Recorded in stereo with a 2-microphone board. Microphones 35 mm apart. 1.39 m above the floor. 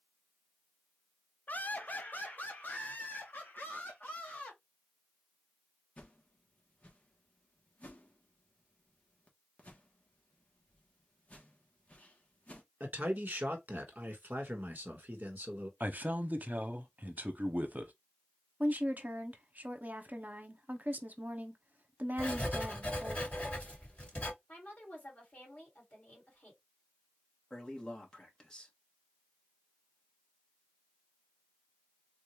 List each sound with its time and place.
1.5 s laughter: 55° left (ahead or behind), 0.6 m; by 4.6 s 60° left (ahead or behind), 2.5 m
6.0 s a whoosh: 40° left (ahead or behind), 1.1 m
12.8 s a man speaking: 60° right (ahead or behind), 1.3 m
15.8 s a man speaking: 55° right (ahead or behind), 0.7 m
18.6 s a woman speaking: 55° right (ahead or behind), 0.7 m
22.2 s writing: 40° left (ahead or behind), 2.5 m
24.5 s a woman speaking: 45° left (ahead or behind), 2.5 m
27.5 s a man speaking: 25° left (ahead or behind), 1.2 m